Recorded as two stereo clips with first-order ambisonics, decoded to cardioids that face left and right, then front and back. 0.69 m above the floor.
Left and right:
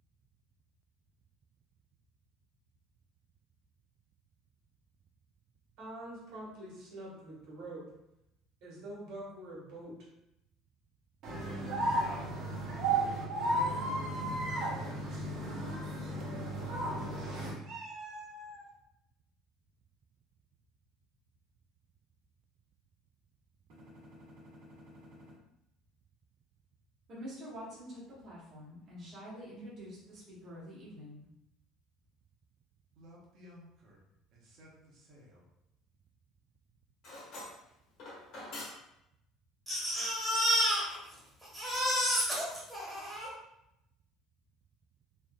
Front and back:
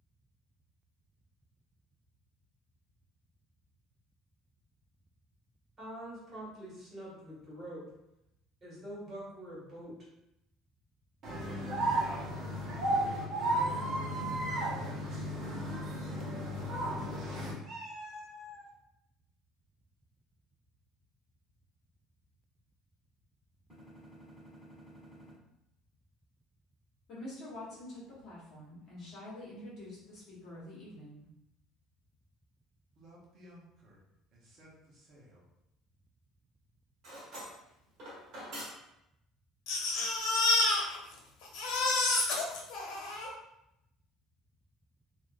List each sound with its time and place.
5.8 s a woman speaking: 115° right, 1.6 m
11.2 s a scream: 130° right, 0.9 m
17.6 s a cat meowing: 130° right, 1.2 m
23.7 s a gunshot: 100° right, 1.3 m
27.1 s a woman speaking: 45° right, 1.4 m
33.0 s a man speaking: 125° right, 0.9 m
37.0 s cutlery clinking: 135° left, 1.3 m
39.7 s a baby crying: 5° right, 0.9 m